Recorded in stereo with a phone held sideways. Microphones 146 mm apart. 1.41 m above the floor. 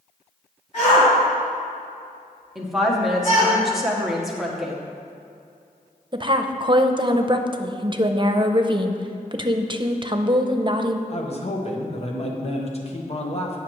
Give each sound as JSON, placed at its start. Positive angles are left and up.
{"t": 0.7, "sound": "a shout", "side_deg": 55, "distance_m": 3.5}
{"t": 2.5, "sound": "a woman speaking", "side_deg": -5, "distance_m": 1.3}
{"t": 6.1, "sound": "a woman speaking", "side_deg": -30, "distance_m": 0.6}
{"t": 11.1, "sound": "a man speaking", "side_deg": 45, "distance_m": 1.3}